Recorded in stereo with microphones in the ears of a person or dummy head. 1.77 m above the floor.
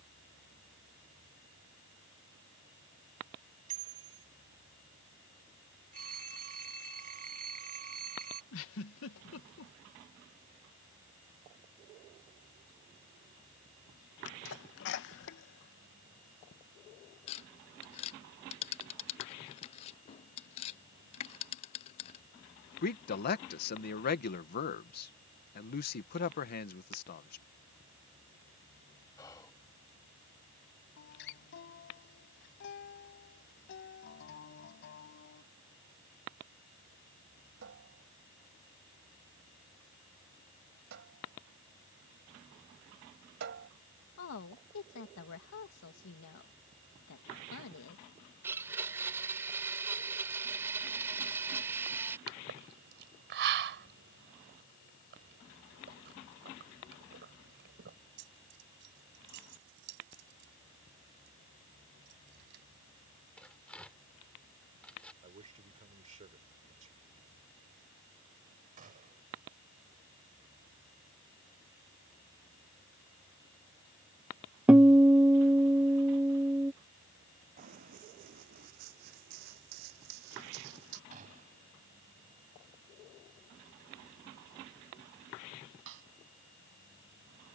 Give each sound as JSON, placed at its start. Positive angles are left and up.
{"t": 3.7, "sound": "a bicycle bell", "side_deg": -40}
{"t": 5.9, "sound": "a phone ringing", "side_deg": -50}
{"t": 8.5, "sound": "a giggle", "side_deg": 75}
{"t": 14.2, "sound": "a sneeze", "side_deg": 65}
{"t": 17.3, "sound": "tapping", "side_deg": 35}
{"t": 22.8, "sound": "a man speaking", "side_deg": 50}
{"t": 29.2, "sound": "whispering", "side_deg": 15}
{"t": 31.0, "sound": "a guitar", "side_deg": 55}
{"t": 37.6, "sound": "a cupboard door", "side_deg": -65}
{"t": 44.2, "sound": "a woman speaking", "side_deg": 75}
{"t": 48.4, "sound": "a blender", "side_deg": -20}
{"t": 52.3, "sound": "a pop", "side_deg": -65}
{"t": 58.2, "sound": "keys jangling", "side_deg": -65}
{"t": 63.4, "sound": "tearing paper", "side_deg": 5}
{"t": 65.2, "sound": "a man speaking", "side_deg": -40}
{"t": 68.8, "sound": "a gunshot", "side_deg": -45}
{"t": 74.7, "sound": "a guitar", "side_deg": -10}
{"t": 77.6, "sound": "running footsteps", "side_deg": -50}
{"t": 81.1, "sound": "a gunshot", "side_deg": -45}
{"t": 85.9, "sound": "a snare drum", "side_deg": -75}